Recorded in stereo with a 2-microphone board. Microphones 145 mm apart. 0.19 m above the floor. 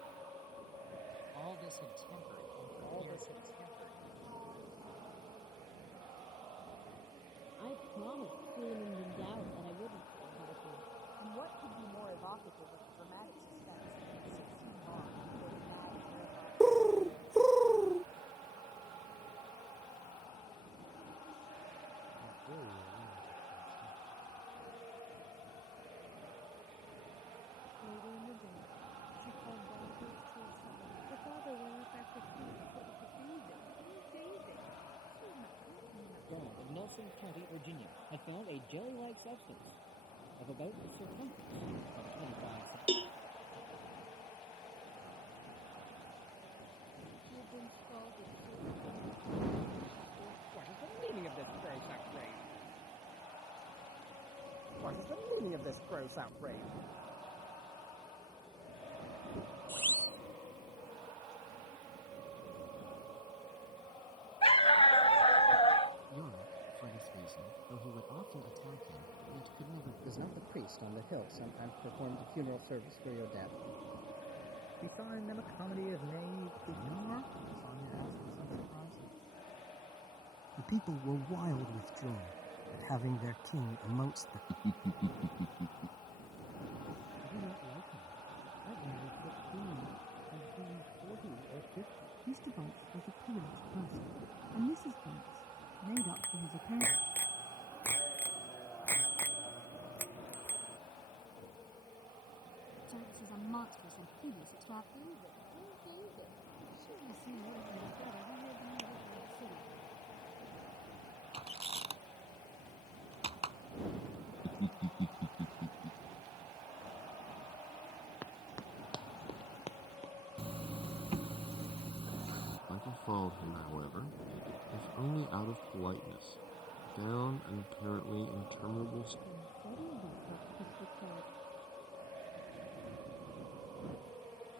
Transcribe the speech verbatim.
All this had tempered. All this had tempered. I promised feeling in doubt that I wouldn't have it. And what could be more evocative of dramatic suspense than sixteen bars before the mad terrified? Later in the day, she called Barbara to tell someone. The father went up after tea to put the freezer. Freezing. Dawn of Nelson County, Virginia, had found a jelly-like substance of about the circumference of twenty-five centimeters. You've been scalded, sir. What is the meaning of this gross outrage? What is the meaning of this gross outrage? Though he would often attack him, and could never... Was not the priest on the hill sometimes performed a funeral service for your death? We saw in them a comedy of naive humor. Sonia asked with some surprise. The people were wild with joy at having their king amongst them. I do not like him. I only fifteen, and he's forty or fifty. Mister Bunce was a pious person, and Missus Bunce made up for his appearance. Jonas is a monstrous and hideous attack. Should have seen everything I said. I had to move over to the city. Michael followed him, however, if only out of politeness, down an apparently interminable street.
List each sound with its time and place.
1.3 s a man speaking: 35° right (ahead or behind)
2.8 s a man speaking: 80° left
4.2 s a sliding door: 30° right (ahead or behind)
7.6 s a woman speaking: 5° left (ahead or behind)
11.2 s a woman speaking: 20° left (ahead or behind)
16.6 s a bird: centre (ahead or behind)
22.2 s a man speaking: 80° right
27.8 s a woman speaking: 15° left (ahead or behind)
31.1 s a woman speaking: 10° left (ahead or behind)
33.2 s a woman speaking: 85° left
36.3 s a man speaking: 40° left (ahead or behind)
42.9 s a cowbell: 40° right (ahead or behind)
47.2 s a woman speaking: 35° left (ahead or behind)
50.5 s a man speaking: 10° left (ahead or behind)
54.8 s a man speaking: 20° right (ahead or behind)
59.7 s a siren: 15° left (ahead or behind)
64.4 s a dog barking: 40° left (ahead or behind)
66.1 s a man speaking: 30° right (ahead or behind)
70.0 s a man speaking: 75° right (ahead or behind)
74.8 s a man speaking: 15° left (ahead or behind)
76.6 s a man speaking: 25° left (ahead or behind)
80.6 s a man speaking: 25° left (ahead or behind)
84.5 s laughter: 30° left (ahead or behind)
87.2 s a man speaking: 10° left (ahead or behind)
92.3 s a woman speaking: 20° right (ahead or behind)
96.0 s a bicycle bell: 15° left (ahead or behind)
102.9 s a woman speaking: 30° left (ahead or behind)
104.9 s a woman speaking: 25° left (ahead or behind)
107.1 s a woman speaking: 55° left (ahead or behind)
108.8 s crushing: 50° right (ahead or behind)
111.3 s a squeak: 45° right (ahead or behind)
114.5 s laughter: 35° left (ahead or behind)
118.2 s running footsteps: 10° left (ahead or behind); by 120.1 s 55° left (ahead or behind)
120.4 s a zipper: 40° right (ahead or behind)
122.7 s a man speaking: 35° left (ahead or behind)
129.2 s a woman speaking: 65° left (ahead or behind)